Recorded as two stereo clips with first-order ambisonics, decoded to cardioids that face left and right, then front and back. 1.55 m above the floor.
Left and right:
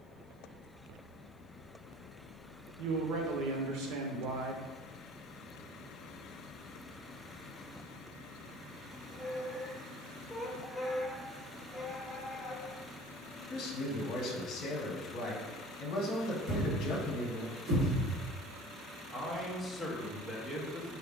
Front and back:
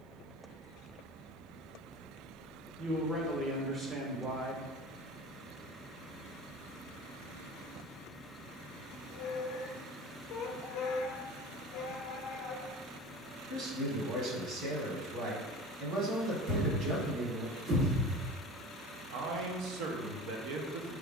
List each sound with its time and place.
2.8 s a man speaking: 110° right, 1.0 m
8.9 s a squeak: 10° left, 0.6 m
13.5 s a man speaking: 135° left, 1.4 m
16.5 s a thud: 140° right, 1.2 m
19.1 s a man speaking: straight behind, 0.9 m